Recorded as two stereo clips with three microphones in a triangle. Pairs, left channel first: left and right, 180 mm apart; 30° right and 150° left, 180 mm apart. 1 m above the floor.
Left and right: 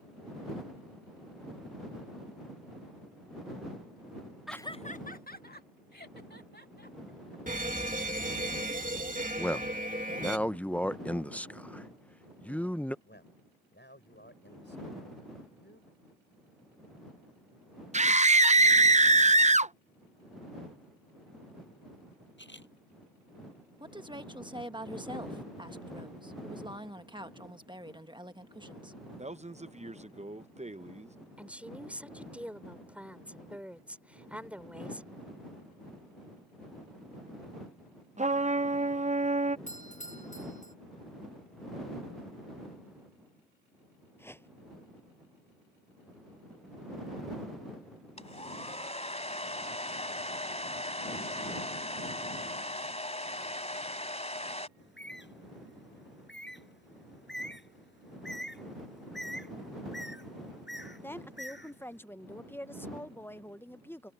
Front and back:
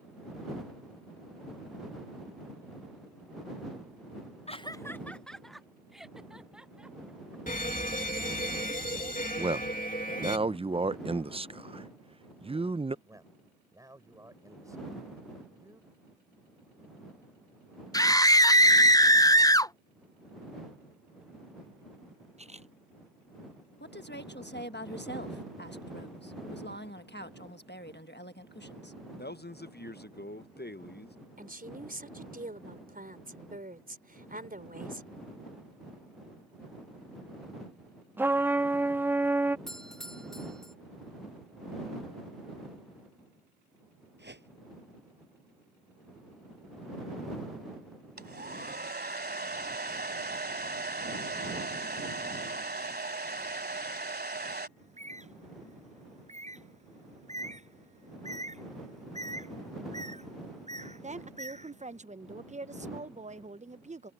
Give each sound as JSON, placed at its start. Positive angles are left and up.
{"t": 4.5, "sound": "laughter", "azimuth_deg": -5}
{"t": 7.5, "sound": "a fire alarm", "azimuth_deg": -60}
{"t": 9.4, "sound": "a man speaking", "azimuth_deg": 165}
{"t": 13.1, "sound": "a man speaking", "azimuth_deg": 80}
{"t": 17.9, "sound": "a scream", "azimuth_deg": -90}
{"t": 22.4, "sound": "a camera shutter", "azimuth_deg": 95}
{"t": 23.8, "sound": "a woman speaking", "azimuth_deg": -25}
{"t": 29.2, "sound": "a man speaking", "azimuth_deg": -40}
{"t": 31.4, "sound": "a woman speaking", "azimuth_deg": -175}
{"t": 38.2, "sound": "a trumpet", "azimuth_deg": -130}
{"t": 39.7, "sound": "a doorbell", "azimuth_deg": 55}
{"t": 44.2, "sound": "a whoosh", "azimuth_deg": 165}
{"t": 48.2, "sound": "a hair dryer", "azimuth_deg": 140}
{"t": 54.8, "sound": "a bird", "azimuth_deg": 100}
{"t": 61.0, "sound": "a woman speaking", "azimuth_deg": 160}